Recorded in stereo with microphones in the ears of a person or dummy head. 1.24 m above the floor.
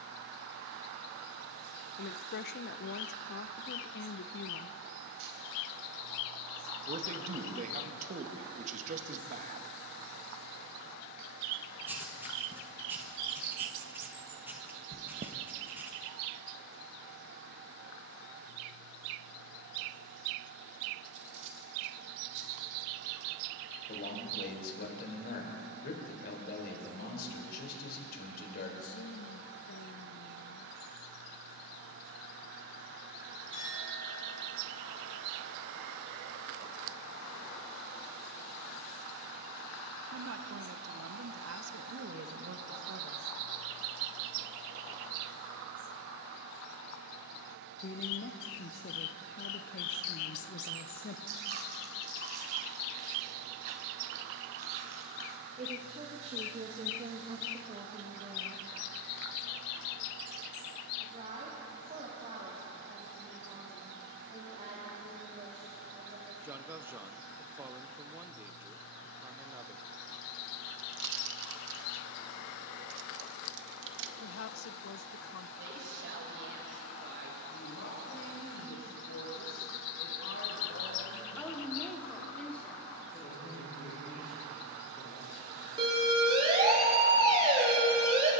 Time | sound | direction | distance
2.0 | a woman speaking | 55° left (ahead or behind) | 0.7 m
5.2 | a camera shutter | 75° right (ahead or behind) | 5 m
6.9 | a man speaking | 40° right (ahead or behind) | 1.6 m
11.9 | writing | 10° right (ahead or behind) | 1.3 m
14.9 | chewing | 40° right (ahead or behind) | 1.1 m
21.0 | cutlery clinking | 40° right (ahead or behind) | 1.7 m
23.9 | a man speaking | 55° left (ahead or behind) | 4.5 m
28.8 | a woman speaking | 80° left | 1.1 m
33.5 | a clink | 40° left (ahead or behind) | 7 m
40.1 | a woman speaking | 70° right (ahead or behind) | 0.9 m
41.7 | a woman speaking | 70° right (ahead or behind) | 1.4 m
47.8 | a man speaking | 45° left (ahead or behind) | 0.9 m
51.3 | chewing | 50° right (ahead or behind) | 3 m
55.6 | a woman speaking | 35° right (ahead or behind) | 1.9 m
61.0 | a woman speaking | 40° right (ahead or behind) | 3.5 m
66.4 | a man speaking | 10° right (ahead or behind) | 0.7 m
70.8 | a pop | 65° right (ahead or behind) | 0.9 m
74.2 | a woman speaking | 70° left (ahead or behind) | 0.5 m
75.6 | a woman speaking | 70° right (ahead or behind) | 6 m
77.5 | a woman speaking | 75° left (ahead or behind) | 6.5 m
81.4 | a woman speaking | 5° left (ahead or behind) | 2.5 m
83.1 | a man speaking | 30° left (ahead or behind) | 7.5 m
85.8 | a siren | 25° right (ahead or behind) | 4.5 m